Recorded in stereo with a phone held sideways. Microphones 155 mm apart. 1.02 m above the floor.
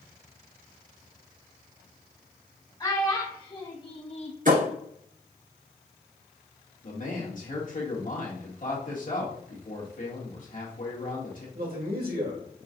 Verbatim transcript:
I actually need to. The man's hair-trigger mind had thought this out before Phelan was halfway around the table. Nothing easier.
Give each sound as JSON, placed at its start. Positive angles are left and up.
{"t": 2.8, "sound": "a child speaking", "side_deg": 30, "distance_m": 1.7}
{"t": 4.5, "sound": "a thud", "side_deg": -60, "distance_m": 2.0}
{"t": 6.8, "sound": "a man speaking", "side_deg": 60, "distance_m": 1.8}
{"t": 11.6, "sound": "a man speaking", "side_deg": -70, "distance_m": 1.8}